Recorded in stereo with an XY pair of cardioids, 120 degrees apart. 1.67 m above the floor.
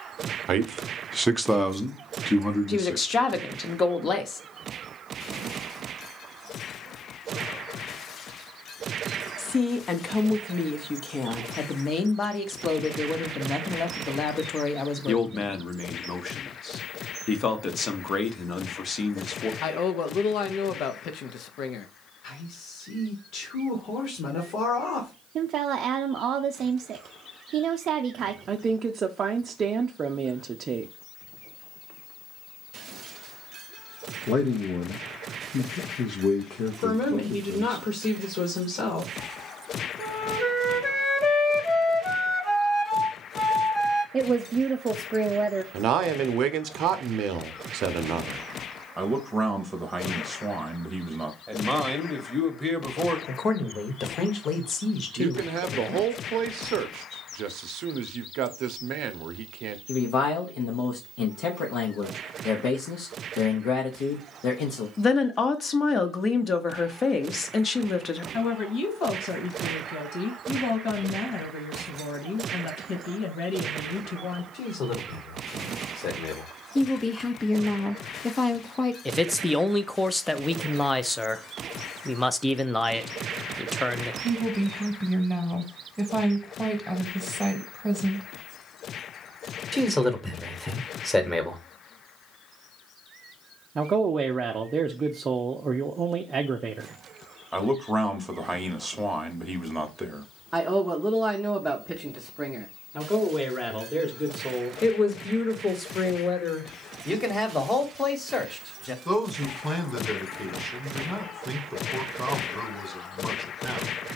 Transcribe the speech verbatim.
Height, six thousand two hundred six. He was extravagant in gold lace. See, and come with me if you can. Had the main body exploded, there wouldn't have been nothing left of the laboratory I was working in. The old man remained motionless. He felt that some great and unforeseen misfortune. I owe what little I know about pitching to Springer. I see two horsemen afar off. Him fella Adam all the same sick. He no savvy kite. I think it's a fine stand for a man to take. Lighting one, he took his way carefully. For a moment, he did not perceive this was himself. It was beautiful spring weather. And I am in Wiggins' cotton mill, said another. I looked round for the hyena swine, but he was not. And mind, if you appear before... Accordingly, the French laid siege to... You can have the whole place searched, just as soon as you've got this man where he can't... He reviled in the most intemperate language their baseness, their ingratitude, their insolence. Then an odd smile gleamed over her face, and she lifted her. However, you folks are equally guilty. You walk on mad over your sorority, and left hippie and ready for you to want... She's a little bit, said Mabel. He will be happier now, if I am quite... If it's the only course that we can lie, sir, we must even lie it. Return it. He will be happier now, if I am quite out of his sight at present. She's a little better, I think, said Mabel. Now go away, Rattle, there's good soul, or you'll only aggravate her. I looked round for the hyena swine, but he was not there. I owe what little I know about pitching to Springer. Now go away, Rattle. There's good soul. It was beautiful spring weather. You can have the whole place searched, Jeff. Those who planned the dedication did not think the poor cobbler was of much account.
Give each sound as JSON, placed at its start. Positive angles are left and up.
{"t": 0.5, "sound": "a man speaking", "azimuth_deg": -60, "distance_m": 0.6}
{"t": 2.7, "sound": "a woman speaking", "azimuth_deg": 35, "distance_m": 1.0}
{"t": 9.4, "sound": "a woman speaking", "azimuth_deg": 35, "distance_m": 0.8}
{"t": 11.6, "sound": "a woman speaking", "azimuth_deg": 40, "distance_m": 1.0}
{"t": 15.1, "sound": "a man speaking", "azimuth_deg": 40, "distance_m": 1.0}
{"t": 19.6, "sound": "a man speaking", "azimuth_deg": 65, "distance_m": 0.8}
{"t": 22.2, "sound": "a man speaking", "azimuth_deg": 65, "distance_m": 1.4}
{"t": 25.4, "sound": "a woman speaking", "azimuth_deg": -60, "distance_m": 0.5}
{"t": 28.5, "sound": "a woman speaking", "azimuth_deg": -40, "distance_m": 0.5}
{"t": 34.3, "sound": "a man speaking", "azimuth_deg": 60, "distance_m": 0.8}
{"t": 36.8, "sound": "a woman speaking", "azimuth_deg": 65, "distance_m": 1.4}
{"t": 40.0, "sound": "a flute", "azimuth_deg": 20, "distance_m": 1.3}
{"t": 44.1, "sound": "a woman speaking", "azimuth_deg": -30, "distance_m": 0.5}
{"t": 45.7, "sound": "a man speaking", "azimuth_deg": -65, "distance_m": 0.6}
{"t": 49.0, "sound": "a man speaking", "azimuth_deg": -20, "distance_m": 0.9}
{"t": 51.5, "sound": "a man speaking", "azimuth_deg": -5, "distance_m": 1.2}
{"t": 53.3, "sound": "a man speaking", "azimuth_deg": 50, "distance_m": 1.3}
{"t": 55.2, "sound": "a man speaking", "azimuth_deg": -70, "distance_m": 0.6}
{"t": 59.9, "sound": "a man speaking", "azimuth_deg": 70, "distance_m": 0.9}
{"t": 65.0, "sound": "a woman speaking", "azimuth_deg": 35, "distance_m": 0.9}
{"t": 68.3, "sound": "a woman speaking", "azimuth_deg": 70, "distance_m": 1.7}
{"t": 74.5, "sound": "a man speaking", "azimuth_deg": 60, "distance_m": 1.3}
{"t": 76.8, "sound": "a woman speaking", "azimuth_deg": 25, "distance_m": 0.7}
{"t": 79.0, "sound": "a man speaking", "azimuth_deg": 10, "distance_m": 0.6}
{"t": 84.2, "sound": "a woman speaking", "azimuth_deg": 5, "distance_m": 1.4}
{"t": 89.7, "sound": "a man speaking", "azimuth_deg": 10, "distance_m": 1.2}
{"t": 93.8, "sound": "a man speaking", "azimuth_deg": -40, "distance_m": 0.5}
{"t": 97.5, "sound": "a man speaking", "azimuth_deg": -5, "distance_m": 1.1}
{"t": 100.5, "sound": "a man speaking", "azimuth_deg": -5, "distance_m": 0.8}
{"t": 102.9, "sound": "a man speaking", "azimuth_deg": 5, "distance_m": 1.1}
{"t": 104.8, "sound": "a woman speaking", "azimuth_deg": 40, "distance_m": 1.2}
{"t": 107.0, "sound": "a man speaking", "azimuth_deg": 20, "distance_m": 1.3}
{"t": 109.0, "sound": "a man speaking", "azimuth_deg": -5, "distance_m": 1.4}